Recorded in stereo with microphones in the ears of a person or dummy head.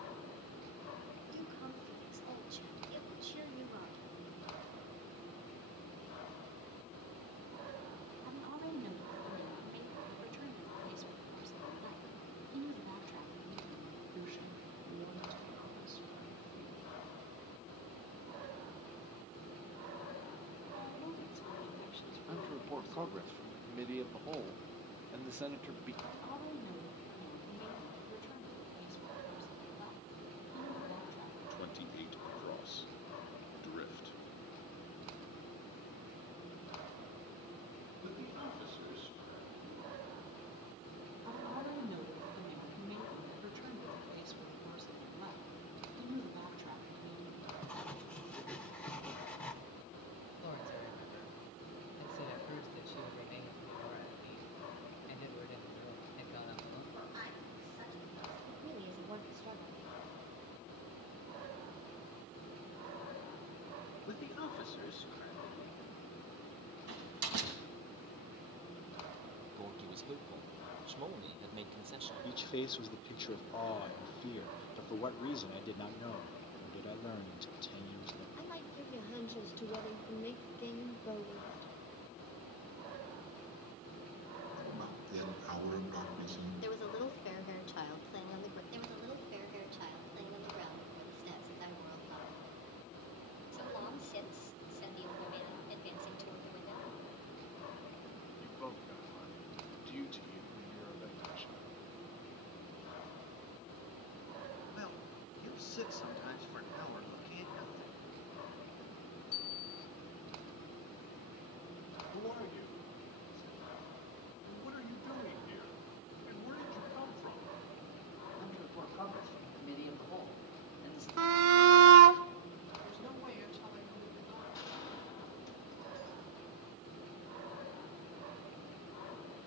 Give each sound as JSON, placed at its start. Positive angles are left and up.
{"t": 1.3, "sound": "a woman speaking", "side_deg": -70, "distance_m": 2.5}
{"t": 8.2, "sound": "a woman speaking", "side_deg": -65, "distance_m": 2.5}
{"t": 14.1, "sound": "a woman speaking", "side_deg": -50, "distance_m": 7.5}
{"t": 20.7, "sound": "a woman speaking", "side_deg": 40, "distance_m": 4.0}
{"t": 22.3, "sound": "a man speaking", "side_deg": -10, "distance_m": 0.8}
{"t": 26.0, "sound": "a woman speaking", "side_deg": 15, "distance_m": 9.5}
{"t": 31.5, "sound": "a man speaking", "side_deg": 50, "distance_m": 0.5}
{"t": 38.0, "sound": "a man speaking", "side_deg": -35, "distance_m": 7.0}
{"t": 41.2, "sound": "a woman speaking", "side_deg": -25, "distance_m": 5.0}
{"t": 47.6, "sound": "writing", "side_deg": 10, "distance_m": 1.0}
{"t": 50.4, "sound": "a man speaking", "side_deg": 50, "distance_m": 1.2}
{"t": 56.9, "sound": "a woman speaking", "side_deg": -20, "distance_m": 7.5}
{"t": 58.5, "sound": "a woman speaking", "side_deg": -30, "distance_m": 1.4}
{"t": 64.1, "sound": "a man speaking", "side_deg": 65, "distance_m": 1.1}
{"t": 66.9, "sound": "a door slam", "side_deg": -90, "distance_m": 5.0}
{"t": 69.6, "sound": "a man speaking", "side_deg": -25, "distance_m": 0.6}
{"t": 72.2, "sound": "a man speaking", "side_deg": 25, "distance_m": 0.6}
{"t": 78.4, "sound": "a woman speaking", "side_deg": 15, "distance_m": 1.5}
{"t": 84.6, "sound": "a man speaking", "side_deg": -80, "distance_m": 4.5}
{"t": 86.6, "sound": "a woman speaking", "side_deg": 60, "distance_m": 0.8}
{"t": 88.7, "sound": "a woman speaking", "side_deg": -50, "distance_m": 2.5}
{"t": 93.5, "sound": "a woman speaking", "side_deg": 45, "distance_m": 2.5}
{"t": 98.4, "sound": "a man speaking", "side_deg": 10, "distance_m": 0.7}
{"t": 104.7, "sound": "a man speaking", "side_deg": 70, "distance_m": 1.3}
{"t": 109.3, "sound": "a bicycle bell", "side_deg": 30, "distance_m": 10.0}
{"t": 112.1, "sound": "a man speaking", "side_deg": 80, "distance_m": 1.3}
{"t": 118.4, "sound": "a man speaking", "side_deg": 20, "distance_m": 8.0}
{"t": 121.2, "sound": "a shout", "side_deg": -75, "distance_m": 0.7}
{"t": 122.8, "sound": "a woman speaking", "side_deg": 0, "distance_m": 8.5}
{"t": 124.5, "sound": "a gunshot", "side_deg": 20, "distance_m": 5.0}